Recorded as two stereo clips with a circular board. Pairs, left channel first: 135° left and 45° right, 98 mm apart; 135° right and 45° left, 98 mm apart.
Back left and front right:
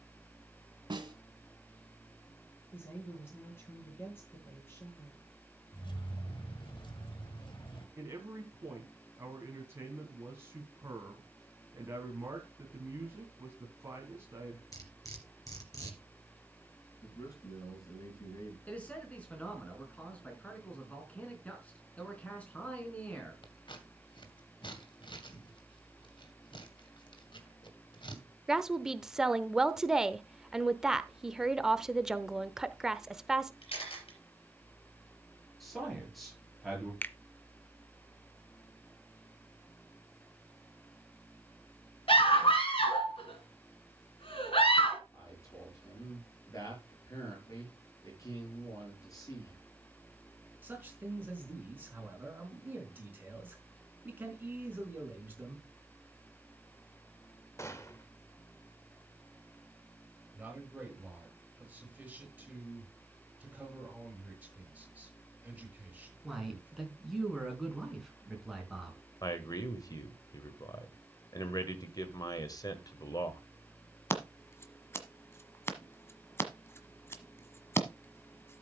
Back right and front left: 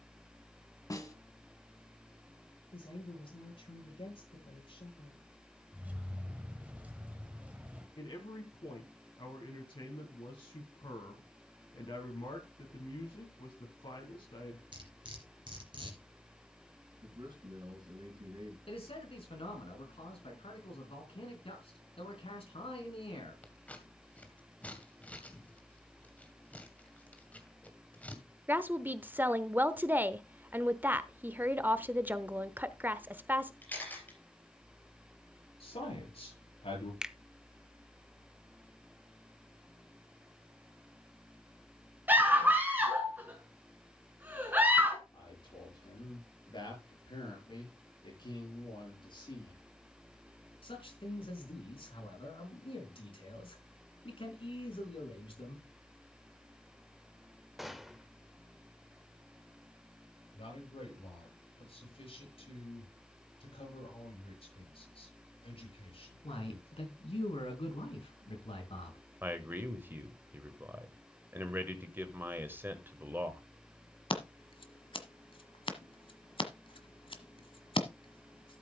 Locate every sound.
0.9 s a snare drum: 85° right, 1.7 m
2.7 s a woman speaking: 160° right, 8.5 m
5.7 s keys jangling: 115° left, 1.4 m
8.0 s a man speaking: 110° right, 2.5 m
14.7 s cutlery clinking: 80° left, 3 m
17.0 s a man speaking: 85° left, 5 m
18.7 s a man speaking: 150° right, 4 m
23.4 s scissors: 150° left, 2 m
28.5 s a woman speaking: 30° left, 0.8 m
33.6 s a camera shutter: 155° left, 4.5 m
35.6 s a man speaking: 135° right, 7 m
37.0 s a finger snap: 110° left, 0.6 m
42.1 s a scream: 115° left, 3.5 m
45.1 s a man speaking: 170° right, 7 m
50.6 s a man speaking: 115° right, 4.5 m
57.6 s a gunshot: 130° left, 1.2 m
60.3 s a man speaking: 120° right, 7.5 m
66.2 s a man speaking: 135° right, 4 m
69.2 s a man speaking: 105° left, 1.5 m
74.1 s scissors: 160° right, 1.3 m